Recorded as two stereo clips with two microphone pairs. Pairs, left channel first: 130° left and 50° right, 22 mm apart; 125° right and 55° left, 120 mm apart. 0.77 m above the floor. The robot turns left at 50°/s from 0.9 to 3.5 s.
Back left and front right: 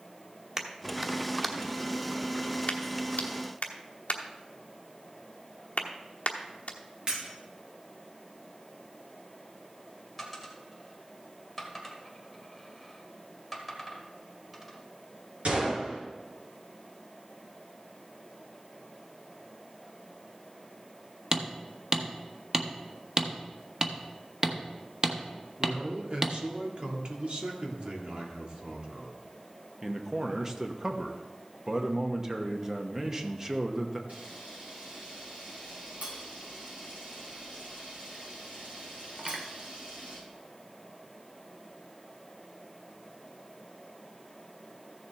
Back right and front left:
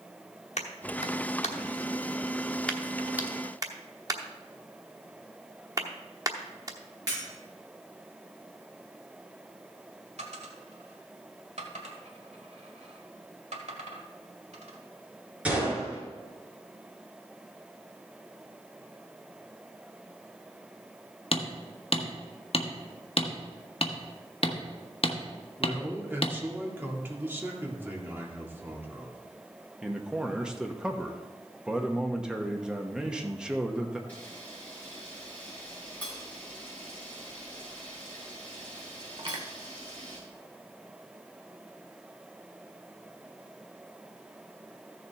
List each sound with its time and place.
0.6 s a clap: 120° right, 1.0 m; by 6.8 s 110° left, 1.0 m
7.1 s breaking glass: straight ahead, 6 m
10.2 s a dropped coin: 40° left, 1.8 m
15.4 s a gunshot: 25° right, 4.5 m
21.3 s hammering: 110° right, 1.0 m
25.6 s a man speaking: 15° right, 1.9 m
29.8 s a man speaking: 15° right, 0.9 m
34.1 s a camera shutter: 50° right, 4.5 m
39.2 s cutlery clinking: 10° left, 1.4 m